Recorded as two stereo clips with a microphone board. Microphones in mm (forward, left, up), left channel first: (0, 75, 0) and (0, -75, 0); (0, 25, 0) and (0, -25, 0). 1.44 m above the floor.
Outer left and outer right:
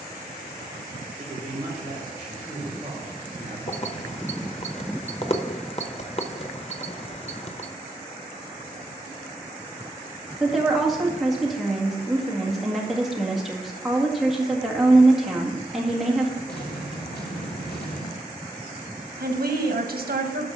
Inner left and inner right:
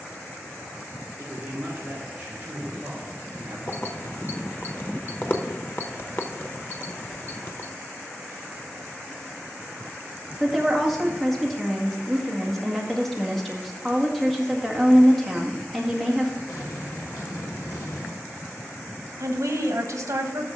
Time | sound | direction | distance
1.2 | a man speaking | 25° right (ahead or behind) | 3.5 m
3.7 | keys jangling | 40° left (ahead or behind) | 0.8 m
10.4 | a woman speaking | centre (ahead or behind) | 2.0 m
16.5 | an explosion | 75° left (ahead or behind) | 1.7 m
19.2 | a woman speaking | 70° right (ahead or behind) | 1.5 m